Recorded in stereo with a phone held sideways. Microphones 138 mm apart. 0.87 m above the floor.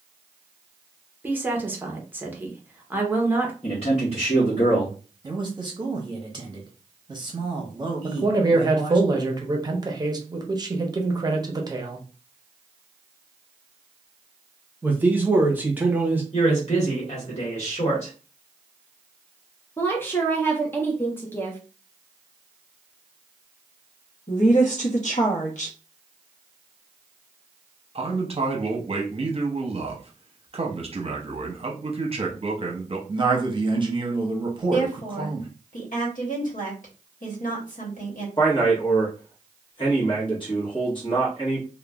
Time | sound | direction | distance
1.2 | a woman speaking | 15° right (ahead or behind) | 0.7 m
3.6 | a man speaking | 45° left (ahead or behind) | 0.9 m
5.2 | a man speaking | 35° right (ahead or behind) | 0.7 m
8.0 | a man speaking | 30° right (ahead or behind) | 0.6 m
14.8 | a man speaking | 15° right (ahead or behind) | 0.8 m
16.3 | a man speaking | 50° left (ahead or behind) | 1.3 m
19.8 | a woman speaking | 15° left (ahead or behind) | 0.6 m
24.3 | a woman speaking | 60° left (ahead or behind) | 0.8 m
27.9 | a man speaking | 45° right (ahead or behind) | 0.7 m
33.1 | a man speaking | 35° right (ahead or behind) | 0.7 m
34.7 | a woman speaking | 70° left (ahead or behind) | 1.2 m
38.4 | a man speaking | 35° left (ahead or behind) | 1.0 m